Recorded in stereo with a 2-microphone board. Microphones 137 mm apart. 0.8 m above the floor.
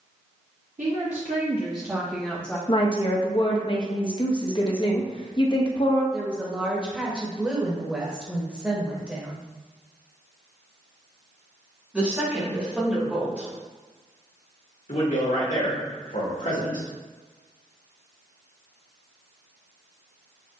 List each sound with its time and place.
0.8 s a woman speaking: 65° right (ahead or behind), 1.2 m; by 2.6 s 15° left (ahead or behind), 0.9 m
2.7 s a woman speaking: 35° left (ahead or behind), 0.7 m
6.1 s a woman speaking: 5° right (ahead or behind), 1.1 m
11.9 s a woman speaking: 10° right (ahead or behind), 1.7 m
14.9 s a man speaking: 65° left (ahead or behind), 1.8 m